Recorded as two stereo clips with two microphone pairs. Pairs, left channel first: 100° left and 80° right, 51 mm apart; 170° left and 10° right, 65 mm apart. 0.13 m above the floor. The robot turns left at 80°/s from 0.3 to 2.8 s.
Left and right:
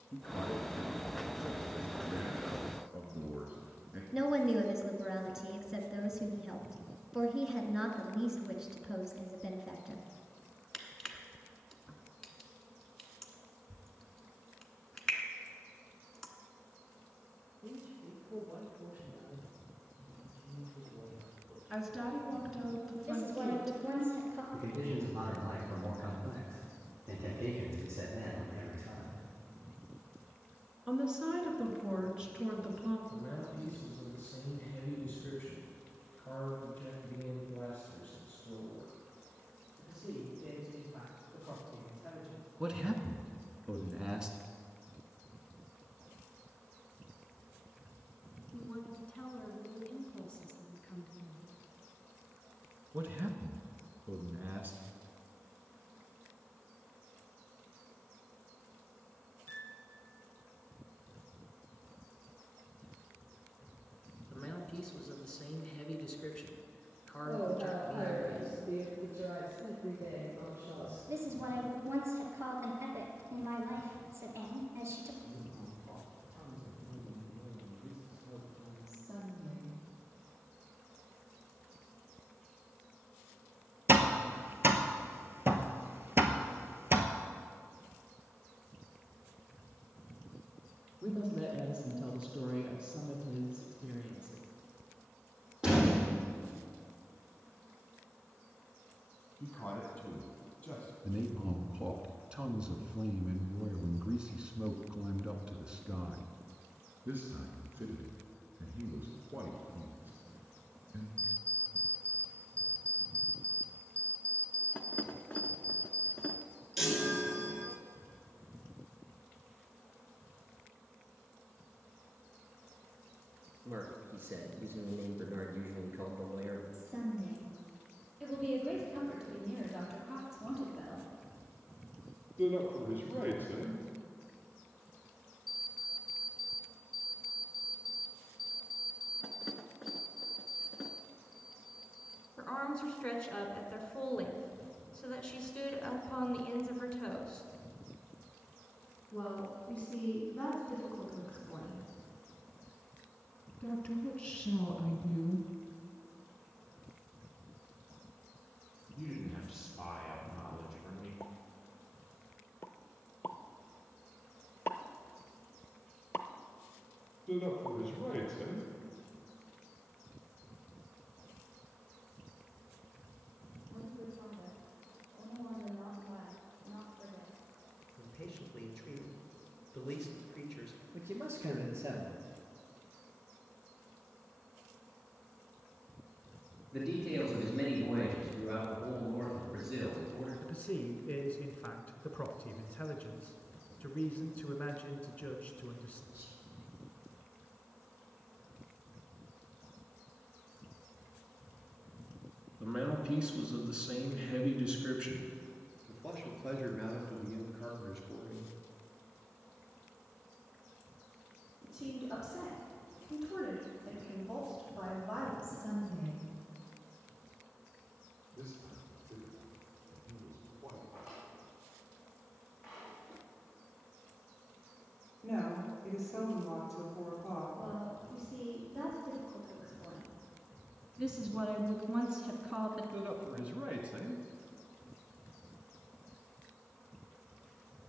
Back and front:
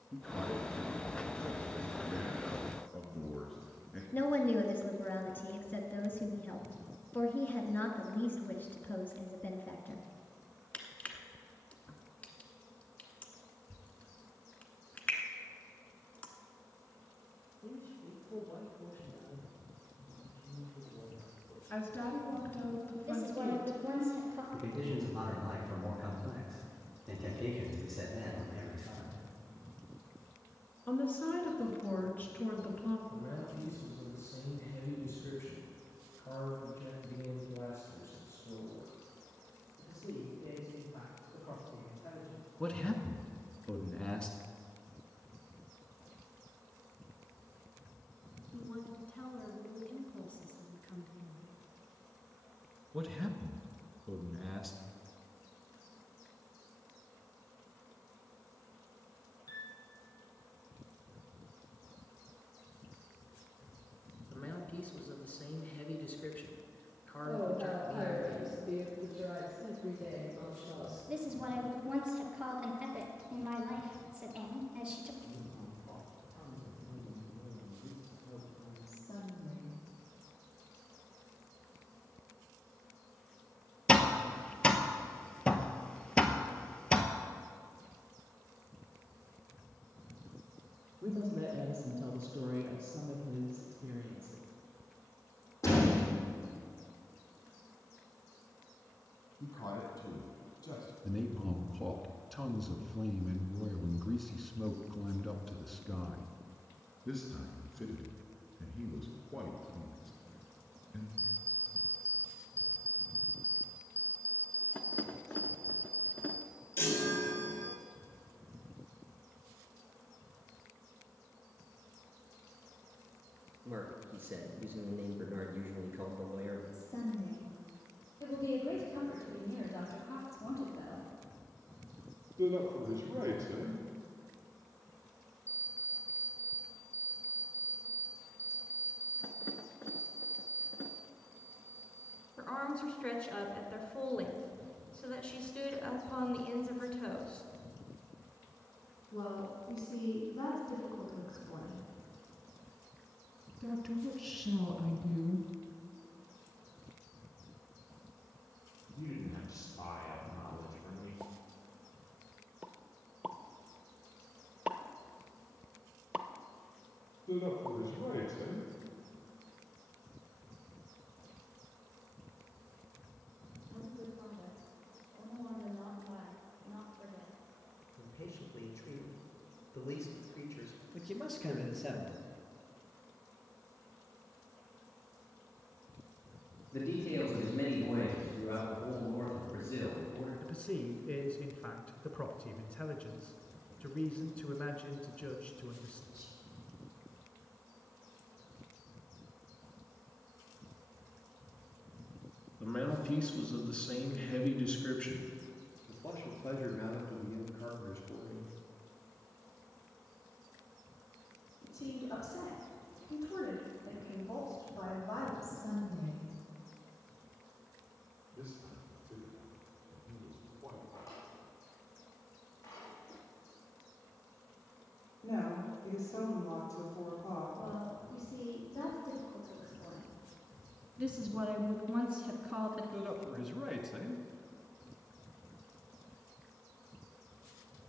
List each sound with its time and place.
0.1 s a man speaking: 85° left, 1.4 m; by 4.0 s 115° right, 1.4 m
4.1 s a woman speaking: 155° right, 1.6 m
10.7 s crushing: 175° left, 1.1 m
17.6 s a man speaking: 135° right, 4.5 m
21.7 s a woman speaking: 165° right, 2 m
23.1 s a woman speaking: 45° right, 3 m
24.5 s a man speaking: 105° right, 3.5 m
30.9 s a woman speaking: 145° right, 2 m
33.1 s a man speaking: 160° left, 2 m
39.8 s a man speaking: 160° right, 5.5 m
42.6 s a man speaking: 135° right, 1.4 m
48.5 s a woman speaking: 140° left, 1.7 m
52.9 s a man speaking: 95° right, 1.3 m
59.5 s a piano: 155° left, 2.5 m
64.3 s a man speaking: 155° left, 1.5 m
67.2 s a woman speaking: 90° right, 3 m
71.1 s a woman speaking: 80° right, 2.5 m
75.2 s a man speaking: 145° right, 4.5 m
78.9 s a woman speaking: 160° right, 5 m
83.9 s tapping: 120° right, 0.8 m
91.0 s a woman speaking: 25° right, 1.8 m
95.6 s a door slam: 155° right, 5 m
99.4 s a man speaking: 165° left, 3.5 m
101.0 s a man speaking: 105° right, 1.2 m
107.0 s a man speaking: 105° right, 1.5 m
111.2 s an alarm clock: 140° left, 0.7 m
116.8 s a chime: 165° right, 1.9 m
123.7 s a man speaking: 55° right, 2 m
126.7 s a woman speaking: 150° right, 3 m
128.2 s a woman speaking: 160° right, 4.5 m
132.4 s a man speaking: 35° right, 2.5 m
135.5 s an alarm clock: 170° right, 0.8 m
142.4 s a woman speaking: 135° left, 1.4 m
149.1 s a woman speaking: 170° left, 5 m
153.5 s a woman speaking: 75° left, 1.5 m
158.9 s a man speaking: 170° right, 3.5 m
161.2 s a pop: 60° left, 0.7 m
167.3 s a man speaking: straight behind, 2.5 m
173.7 s a woman speaking: 100° right, 4 m
178.0 s a man speaking: straight behind, 2.5 m
180.9 s a man speaking: 100° right, 2.5 m
186.7 s a man speaking: 160° right, 2.5 m
190.4 s a man speaking: 125° left, 1.1 m
196.1 s whispering: 50° right, 1.6 m
202.6 s a man speaking: 135° right, 1.8 m
205.9 s a man speaking: 165° right, 2 m
211.6 s a woman speaking: 160° right, 4.5 m
215.4 s a woman speaking: 175° left, 3 m
218.3 s a man speaking: 80° right, 4.5 m
220.9 s a drawer: 160° right, 4 m
225.2 s a woman speaking: 170° right, 3.5 m
227.6 s a woman speaking: 160° right, 5 m
231.0 s a woman speaking: 40° right, 1.3 m
232.9 s a man speaking: 85° right, 1.5 m